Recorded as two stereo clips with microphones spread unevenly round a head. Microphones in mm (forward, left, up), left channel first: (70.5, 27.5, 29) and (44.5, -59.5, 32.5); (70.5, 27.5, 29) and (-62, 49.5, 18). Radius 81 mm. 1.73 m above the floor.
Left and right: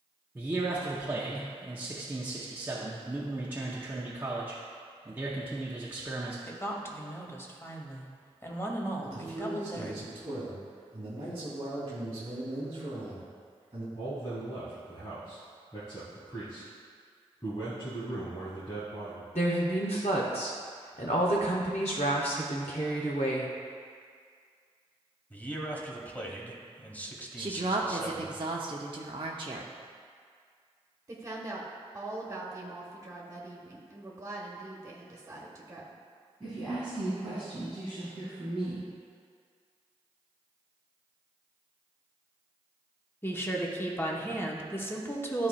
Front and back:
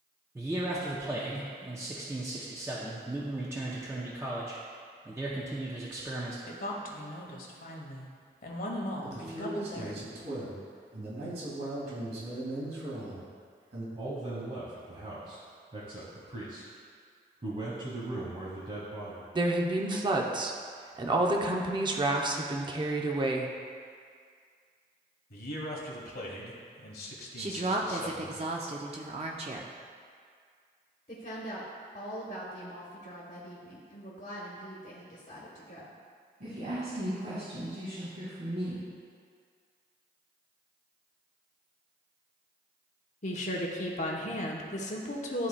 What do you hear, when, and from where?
0.3 s a man speaking: 130° right, 0.6 m
6.5 s a woman speaking: 10° left, 1.3 m
9.0 s a man speaking: 165° right, 2 m
13.9 s a man speaking: 130° left, 1.5 m
19.4 s a woman speaking: 115° left, 0.8 m
25.3 s a man speaking: straight ahead, 1.4 m
27.4 s a woman speaking: 140° right, 0.6 m
31.1 s a woman speaking: 50° right, 1.1 m
36.4 s a woman speaking: 160° left, 2 m
43.2 s a woman speaking: 10° left, 0.9 m